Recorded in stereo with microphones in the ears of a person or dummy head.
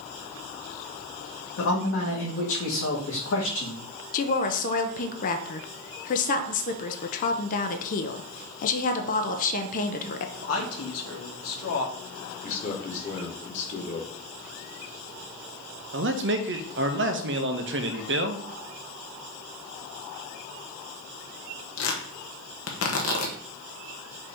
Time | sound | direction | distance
1.6 | a man speaking | 65° left (ahead or behind) | 1.8 m
4.1 | a woman speaking | 40° left (ahead or behind) | 0.6 m
10.3 | a man speaking | 80° left | 1.4 m
12.4 | a man speaking | 40° left (ahead or behind) | 1.2 m
15.9 | a man speaking | 50° right (ahead or behind) | 0.6 m
21.8 | tearing paper | 70° left (ahead or behind) | 1.0 m